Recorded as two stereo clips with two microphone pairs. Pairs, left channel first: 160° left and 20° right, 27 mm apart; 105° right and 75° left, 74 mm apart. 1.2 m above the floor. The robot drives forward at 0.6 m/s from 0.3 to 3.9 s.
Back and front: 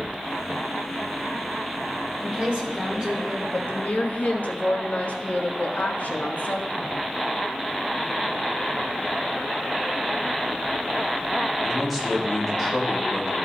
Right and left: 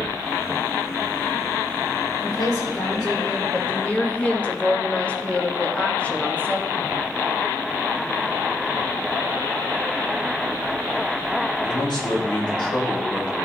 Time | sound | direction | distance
2.2 | a woman speaking | 75° right | 5 m
3.5 | a woman speaking | 175° right | 1.3 m
11.6 | a man speaking | 110° right | 2.5 m